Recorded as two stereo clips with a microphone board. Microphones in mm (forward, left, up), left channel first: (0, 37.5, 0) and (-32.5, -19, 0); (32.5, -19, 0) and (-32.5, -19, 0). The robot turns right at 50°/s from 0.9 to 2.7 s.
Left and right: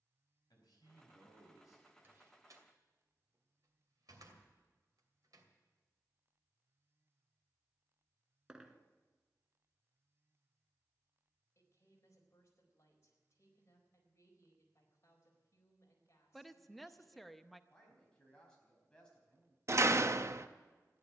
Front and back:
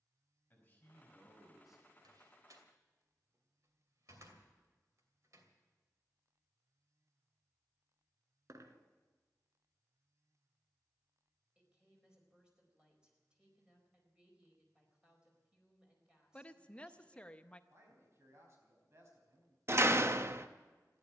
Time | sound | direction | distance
0.5 | a man speaking | 55° left | 5 m
2.0 | a door slam | 175° right | 2.5 m
8.5 | a dropped coin | 160° left | 1.2 m
11.6 | a woman speaking | 105° left | 4.5 m
16.3 | a woman speaking | 30° right | 0.6 m
17.7 | a man speaking | 140° left | 4 m
19.7 | a door slam | 145° right | 0.6 m